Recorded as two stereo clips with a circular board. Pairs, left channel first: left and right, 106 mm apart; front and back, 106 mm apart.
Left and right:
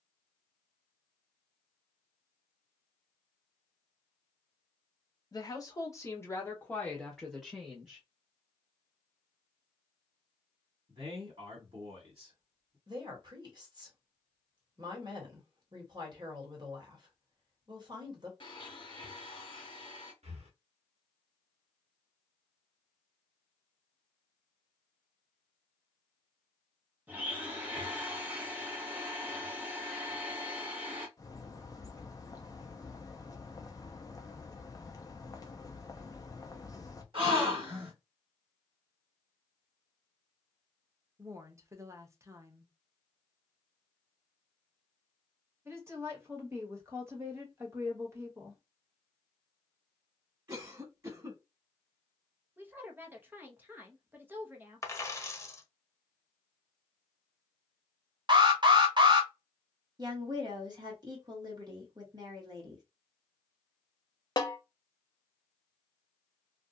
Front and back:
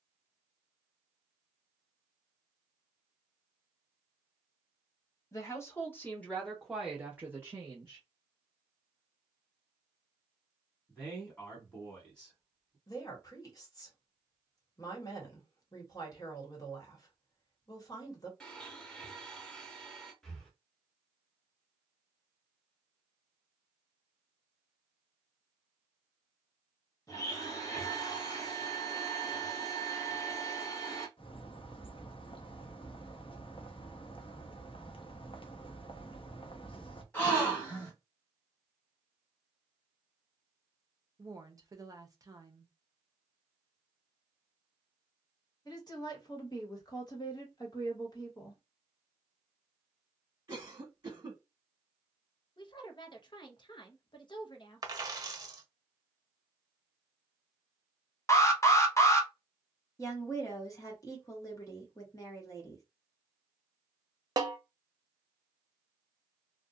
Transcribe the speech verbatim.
The household seemed rather quiet after the change. They are boys. They are priests. My men, replied Harold with a laugh, will find the... Warned for the last time. It is delightful to be with cultivated, agreeable people. We've had a rather trying time, but it's over now. Young widows have equal liberty with married ladies.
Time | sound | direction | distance
5.3 | a woman speaking | 50° left | 1.2 m
10.9 | a man speaking | 70° right | 1.5 m
12.9 | a woman speaking | 50° right | 1.3 m
18.4 | a blender | 85° left | 0.9 m
20.2 | breathing | 85° right | 0.9 m
27.1 | a blender | 30° right | 1.1 m
31.2 | a bird | 35° left | 0.5 m
37.1 | a gasp | 70° right | 1.5 m
41.2 | a woman speaking | 140° right | 0.6 m
45.6 | a woman speaking | 35° right | 1.3 m
50.5 | a cough | 130° right | 1.4 m
52.6 | a woman speaking | 25° right | 0.7 m
54.8 | a dropped coin | 140° left | 0.6 m
58.3 | an alarm | 55° right | 0.7 m
60.0 | a woman speaking | 50° right | 1.1 m
64.4 | a snare drum | 135° left | 0.6 m